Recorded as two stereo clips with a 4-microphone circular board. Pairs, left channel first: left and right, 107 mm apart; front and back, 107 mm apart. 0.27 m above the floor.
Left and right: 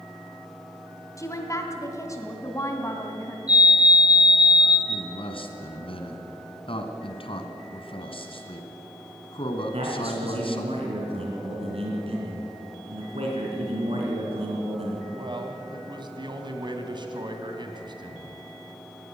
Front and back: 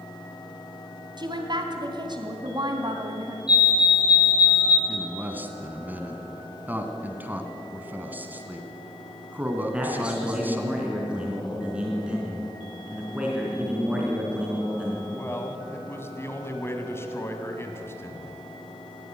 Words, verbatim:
She went back to the kitchen with the wine bottle in her. In less than a minute, Dot and Tot were fast asleep, curled up side by side. More irredeemable than the independent, and the Quaker even more irredeemable than... Well, it was the only way to destroy her interest in them.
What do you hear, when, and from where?
1.2 s a woman speaking: 145° left, 2.5 m
3.5 s a fire alarm: 45° left, 4.5 m
4.9 s a man speaking: 110° left, 2 m
9.7 s a man speaking: 100° right, 4 m
15.1 s a man speaking: 60° right, 2.5 m